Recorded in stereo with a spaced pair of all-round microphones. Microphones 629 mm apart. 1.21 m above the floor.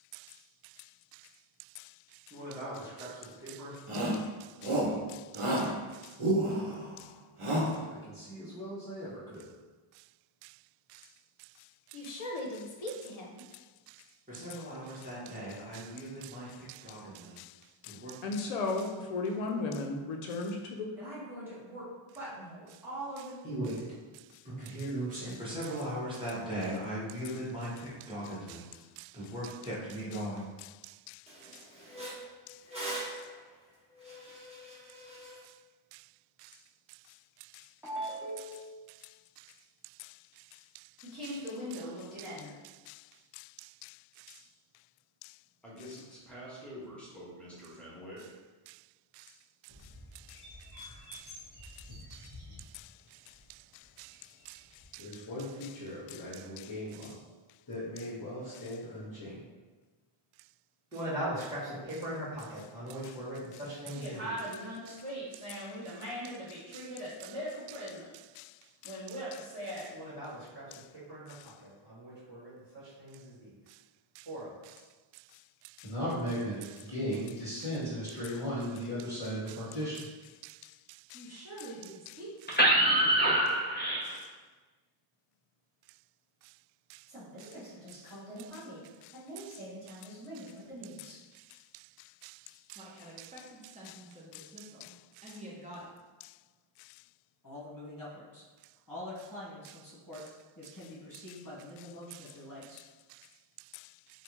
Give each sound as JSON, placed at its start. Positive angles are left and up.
{"t": 2.3, "sound": "a man speaking", "side_deg": 5, "distance_m": 1.4}
{"t": 3.9, "sound": "a shout", "side_deg": -55, "distance_m": 0.9}
{"t": 7.9, "sound": "a man speaking", "side_deg": 5, "distance_m": 0.7}
{"t": 11.9, "sound": "a woman speaking", "side_deg": 70, "distance_m": 0.7}
{"t": 14.3, "sound": "a man speaking", "side_deg": -15, "distance_m": 1.2}
{"t": 18.2, "sound": "a woman speaking", "side_deg": 85, "distance_m": 0.5}
{"t": 21.0, "sound": "a woman speaking", "side_deg": -5, "distance_m": 1.4}
{"t": 23.4, "sound": "a man speaking", "side_deg": -15, "distance_m": 1.1}
{"t": 25.4, "sound": "a man speaking", "side_deg": -10, "distance_m": 1.1}
{"t": 31.3, "sound": "a squeak", "side_deg": -10, "distance_m": 1.0}
{"t": 37.8, "sound": "a ringtone", "side_deg": -5, "distance_m": 0.9}
{"t": 41.0, "sound": "a woman speaking", "side_deg": 0, "distance_m": 1.3}
{"t": 45.6, "sound": "a man speaking", "side_deg": 0, "distance_m": 0.9}
{"t": 49.7, "sound": "a bird", "side_deg": -40, "distance_m": 1.0}
{"t": 55.0, "sound": "a man speaking", "side_deg": 35, "distance_m": 0.8}
{"t": 60.9, "sound": "a man speaking", "side_deg": -5, "distance_m": 1.4}
{"t": 63.9, "sound": "a woman speaking", "side_deg": -50, "distance_m": 0.6}
{"t": 69.9, "sound": "a man speaking", "side_deg": -45, "distance_m": 1.3}
{"t": 75.8, "sound": "a man speaking", "side_deg": -10, "distance_m": 1.3}
{"t": 81.1, "sound": "a woman speaking", "side_deg": -25, "distance_m": 0.6}
{"t": 82.5, "sound": "a scream", "side_deg": 15, "distance_m": 0.6}
{"t": 87.1, "sound": "a woman speaking", "side_deg": -45, "distance_m": 1.4}
{"t": 92.8, "sound": "a woman speaking", "side_deg": -10, "distance_m": 0.7}
{"t": 97.4, "sound": "a man speaking", "side_deg": 30, "distance_m": 1.2}